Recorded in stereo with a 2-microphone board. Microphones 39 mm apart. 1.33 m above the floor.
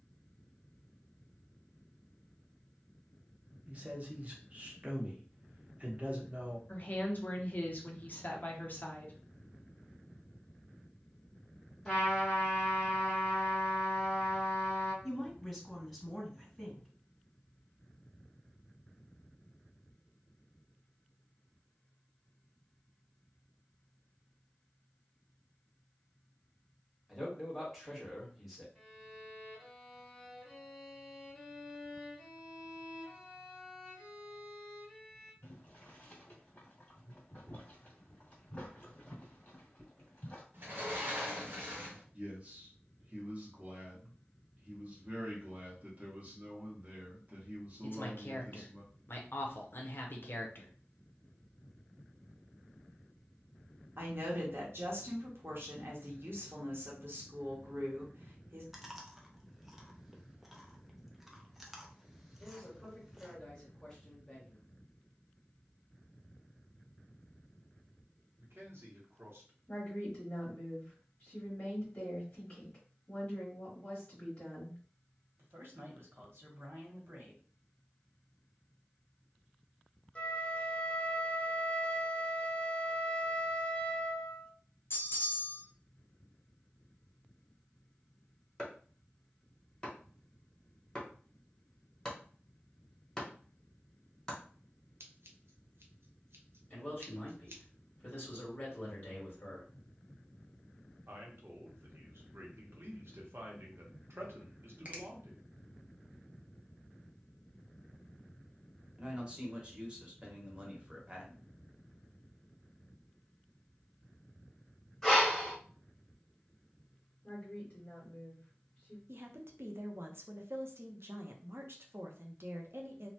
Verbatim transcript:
He says he's stony and doesn't know. Her hands were in his when he sat by her side. You might risk one this morning, I think. I don't know about treasure, he said. Yes, he was glad. He was very glad that there was no one there, that he was alone. It's my character. With his mo- my awful, unhappy character. I noted that just in proportion as the usefulness of the school grew, his... It is a perfect paradise of question banking. Mackenzie had crossed. Marguerite did not move. She remained there thinking, wondering what was to be done. The first knight was called Sir Brian the Brave. And well she might be, for this was a red-letter day with her. I am told that he is greatly pleased at finding that Tretton is to belong to him. And I don't see much use of spending the money for a patent. Marguerite did not move. She... He happened to be there once when a Philistine giant marched forth and dared any...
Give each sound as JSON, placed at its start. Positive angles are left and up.
{"t": 3.7, "sound": "a man speaking", "side_deg": -40, "distance_m": 0.8}
{"t": 6.7, "sound": "a woman speaking", "side_deg": 45, "distance_m": 0.8}
{"t": 11.8, "sound": "a trumpet", "side_deg": 25, "distance_m": 1.6}
{"t": 15.0, "sound": "a woman speaking", "side_deg": 5, "distance_m": 1.8}
{"t": 27.1, "sound": "a man speaking", "side_deg": 5, "distance_m": 1.4}
{"t": 28.8, "sound": "a violin", "side_deg": 0, "distance_m": 1.9}
{"t": 35.4, "sound": "boiling", "side_deg": 40, "distance_m": 1.9}
{"t": 40.5, "sound": "a sliding door", "side_deg": -65, "distance_m": 1.3}
{"t": 42.1, "sound": "a man speaking", "side_deg": -35, "distance_m": 0.8}
{"t": 47.8, "sound": "a man speaking", "side_deg": 60, "distance_m": 0.8}
{"t": 54.0, "sound": "a woman speaking", "side_deg": -70, "distance_m": 0.9}
{"t": 58.7, "sound": "chewing", "side_deg": 0, "distance_m": 0.5}
{"t": 62.4, "sound": "a man speaking", "side_deg": 20, "distance_m": 1.5}
{"t": 68.4, "sound": "a man speaking", "side_deg": -80, "distance_m": 0.9}
{"t": 69.7, "sound": "a woman speaking", "side_deg": 30, "distance_m": 1.6}
{"t": 75.4, "sound": "a man speaking", "side_deg": -75, "distance_m": 1.1}
{"t": 80.2, "sound": "a flute", "side_deg": 30, "distance_m": 0.6}
{"t": 84.9, "sound": "a bell", "side_deg": 65, "distance_m": 0.8}
{"t": 88.6, "sound": "chopping", "side_deg": 20, "distance_m": 1.1}
{"t": 95.0, "sound": "scissors", "side_deg": -70, "distance_m": 0.6}
{"t": 96.7, "sound": "a man speaking", "side_deg": 40, "distance_m": 1.5}
{"t": 101.1, "sound": "a man speaking", "side_deg": -80, "distance_m": 0.9}
{"t": 104.8, "sound": "a finger snap", "side_deg": -40, "distance_m": 0.7}
{"t": 109.0, "sound": "a man speaking", "side_deg": -30, "distance_m": 1.0}
{"t": 115.0, "sound": "breathing", "side_deg": 15, "distance_m": 1.4}
{"t": 117.2, "sound": "a woman speaking", "side_deg": 40, "distance_m": 1.4}
{"t": 119.1, "sound": "a woman speaking", "side_deg": -70, "distance_m": 0.6}